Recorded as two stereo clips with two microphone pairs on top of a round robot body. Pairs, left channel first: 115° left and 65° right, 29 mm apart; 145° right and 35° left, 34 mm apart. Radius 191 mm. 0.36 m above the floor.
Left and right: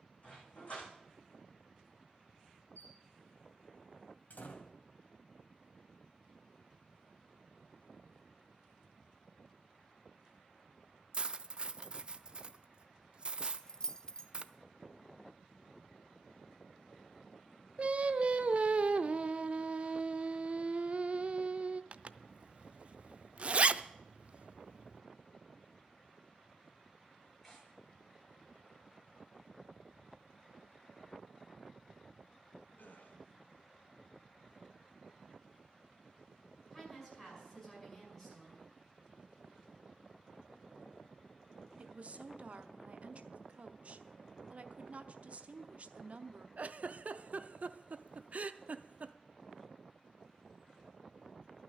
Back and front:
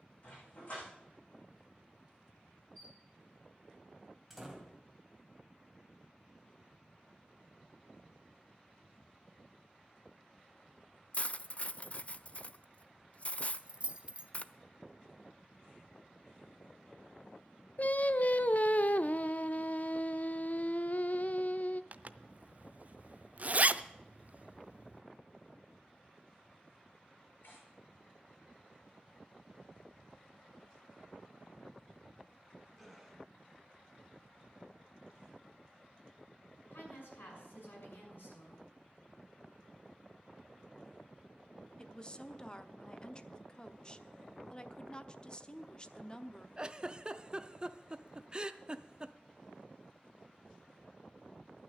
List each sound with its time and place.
0.2 s a dog barking: 160° left, 7.5 m
2.8 s a squeak: 145° left, 4.5 m
4.3 s a door slam: 115° left, 2.5 m
11.1 s cutlery clinking: 120° right, 0.7 m
13.4 s keys jangling: 75° left, 1.0 m
17.8 s singing: 115° right, 0.7 m
21.9 s a zipper: 15° right, 0.5 m
27.4 s tearing paper: 165° right, 6 m
32.8 s a gasp: 120° left, 1.7 m
36.7 s a woman speaking: 165° right, 6.5 m
41.8 s a woman speaking: 95° right, 1.0 m
46.6 s a giggle: 30° right, 0.7 m